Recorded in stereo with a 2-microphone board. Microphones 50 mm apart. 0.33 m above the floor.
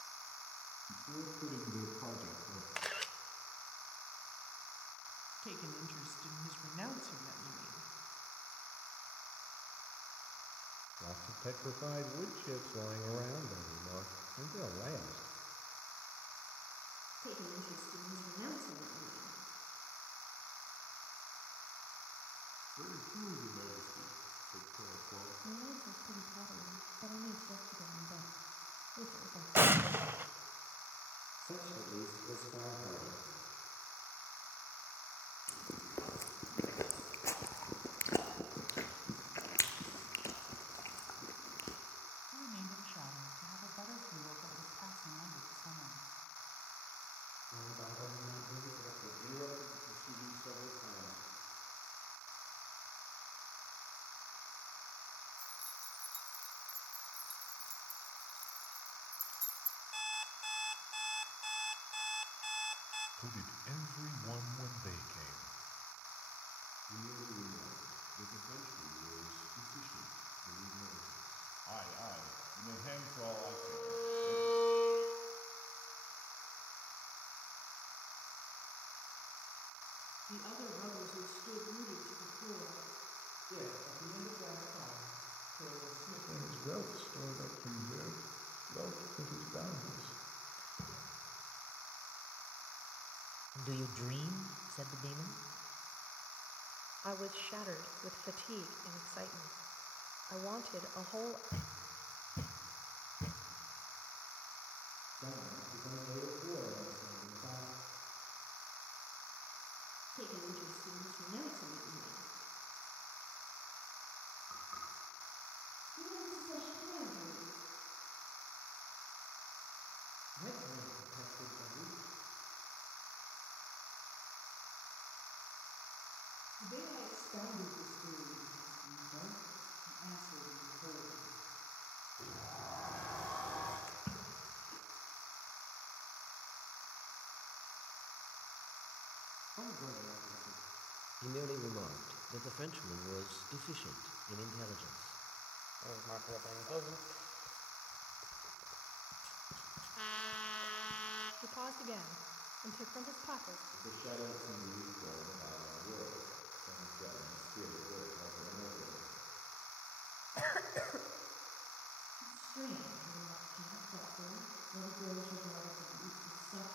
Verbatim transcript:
Before putting their project over. Take an interest in his renouncing that, you mean? Lots of petrified wood chips lying around, I remarked, and they'll last. Take an interest in his renouncing that, you mean? Very true, Your Majesty, said Colonel Plum. My legs are pretty pottery, but I need stuff to get on back. It's okay. Such, at least, was Fireheart. He remained in shadow to have a better view of what was passing under the sunlight. And I have not really got the view of it to see you several times. So did everyone when they came. You nearly remarked that eventually was sufficient for the inheritance. Aye, aye, in a hand for all I care. The other roses stood rooted to the floor. Yes, at the end of that time, there was Smith and his wealth stored up in there, wealth that is boundless. Do you dream? Said the demon. I was shattered with fatigue and excitement. I wanted a whole... Take an interest in this renouncing that you made. You know, this is such a plan, That was the tested buddy. Today I expounded this theory, right? And answered in the whole. He merely remarked that the Frenchman was deficient in intelligence. There's my poor thing cousin. He paused again and took from his pocket the shadows in the recall about our world. It's strange, you know, that little girls regarded as the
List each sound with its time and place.
0.9 s a man speaking: 10° left (ahead or behind), 4 m; by 2.7 s 20° left (ahead or behind), 3 m
2.8 s a camera shutter: 10° left (ahead or behind), 0.7 m
5.4 s a woman speaking: 5° right (ahead or behind), 2.5 m
11.0 s a man speaking: 30° right (ahead or behind), 1.1 m
17.2 s a woman speaking: 75° right (ahead or behind), 4.5 m
22.8 s a man speaking: 65° right (ahead or behind), 2.5 m
25.4 s a woman speaking: 55° right (ahead or behind), 1.7 m
29.6 s an explosion: 45° right (ahead or behind), 0.5 m
31.4 s a man speaking: 55° left (ahead or behind), 8.5 m
35.5 s chewing: 70° left (ahead or behind), 1.3 m
42.3 s a woman speaking: 15° left (ahead or behind), 2 m
47.5 s a man speaking: 55° left (ahead or behind), 6.5 m
49.0 s a man speaking: 60° left (ahead or behind), 5 m
55.4 s keys jangling: centre (ahead or behind), 2.5 m
59.9 s an alarm clock: 5° right (ahead or behind), 1.2 m
63.2 s a man speaking: 20° left (ahead or behind), 1.2 m
66.9 s a man speaking: centre (ahead or behind), 5 m
71.7 s a man speaking: 45° left (ahead or behind), 1.9 m
73.4 s a violin: 25° left (ahead or behind), 3.5 m
80.3 s a woman speaking: 40° left (ahead or behind), 4 m
83.5 s a man speaking: 65° right (ahead or behind), 8.5 m
86.3 s a man speaking: 5° right (ahead or behind), 1.7 m
90.6 s a splash: 60° left (ahead or behind), 4 m
93.5 s a man speaking: 15° left (ahead or behind), 1.0 m
97.0 s a woman speaking: 30° right (ahead or behind), 1.0 m
101.5 s a thud: 50° left (ahead or behind), 0.7 m
105.2 s a man speaking: 75° right (ahead or behind), 7.5 m
110.2 s a woman speaking: 5° right (ahead or behind), 4 m
114.5 s knocking: 20° right (ahead or behind), 6.5 m
116.0 s a woman speaking: 5° left (ahead or behind), 9.5 m
120.4 s a man speaking: 75° right (ahead or behind), 5 m
126.6 s a woman speaking: 75° left (ahead or behind), 7.5 m
132.2 s a sliding door: 30° left (ahead or behind), 5.5 m
133.9 s a splash: 50° left (ahead or behind), 2.5 m
139.6 s a man speaking: 25° right (ahead or behind), 2.5 m
141.2 s a man speaking: 5° right (ahead or behind), 0.9 m
145.8 s writing: 5° right (ahead or behind), 1.0 m
150.0 s a trumpet: 25° left (ahead or behind), 1.0 m
151.4 s a woman speaking: 25° right (ahead or behind), 1.0 m
153.7 s a man speaking: 70° right (ahead or behind), 7 m
160.4 s a cough: 40° left (ahead or behind), 1.7 m
162.2 s a woman speaking: 35° right (ahead or behind), 5.5 m